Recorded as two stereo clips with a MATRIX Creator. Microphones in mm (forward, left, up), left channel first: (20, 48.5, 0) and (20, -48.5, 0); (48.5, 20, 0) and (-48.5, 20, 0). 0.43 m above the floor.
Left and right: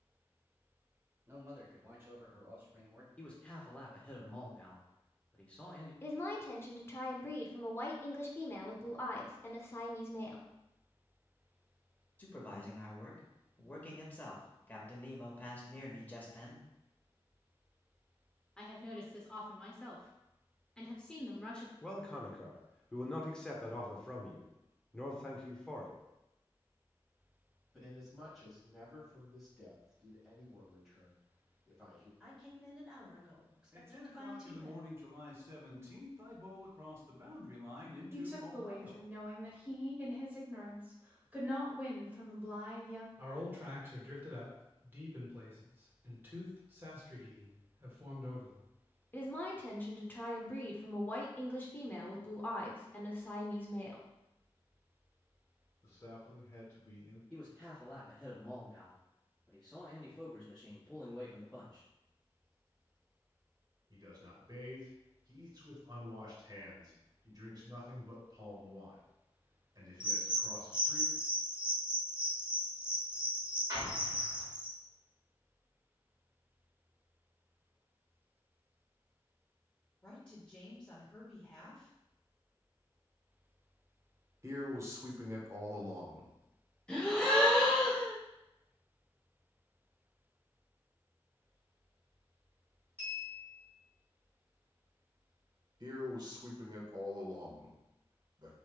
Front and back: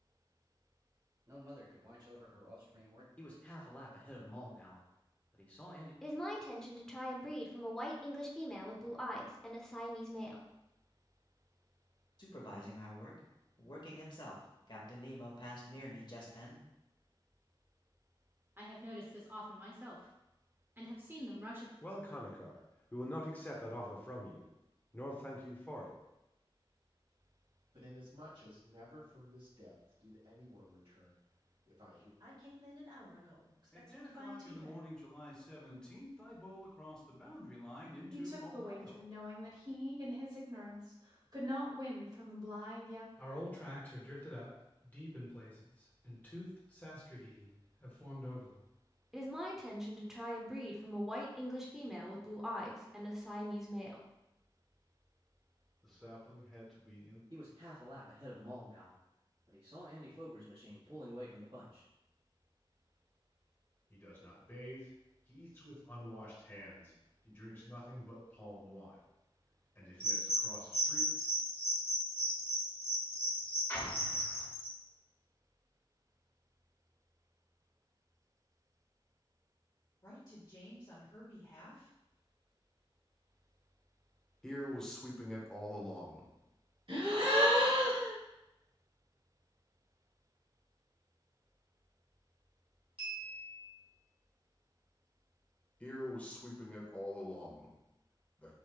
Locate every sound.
1.3 s a man speaking: 135° right, 1.4 m; by 3.1 s 160° right, 2.5 m
3.2 s a man speaking: 45° left, 1.0 m
6.0 s a woman speaking: 80° left, 0.8 m
12.2 s a man speaking: 20° left, 1.2 m
18.6 s a woman speaking: 155° left, 0.7 m
21.8 s a man speaking: 25° left, 0.8 m
27.7 s a man speaking: straight behind, 2.5 m
32.2 s a woman speaking: 170° right, 1.9 m
33.7 s a man speaking: 75° right, 1.1 m
38.1 s a woman speaking: 160° right, 1.9 m
43.2 s a man speaking: 50° right, 1.3 m
49.1 s a woman speaking: 100° left, 0.8 m
55.8 s a man speaking: 95° left, 0.9 m
57.3 s a man speaking: 170° left, 2 m
63.9 s a man speaking: 65° right, 2 m
70.0 s a bird: 10° right, 0.7 m
73.7 s an explosion: 55° right, 1.8 m
80.0 s a woman speaking: 15° left, 1.2 m
84.4 s a man speaking: 80° right, 0.9 m
86.9 s a gasp: 170° left, 1.2 m
93.0 s a clink: 160° right, 2 m
95.8 s a man speaking: 70° right, 1.0 m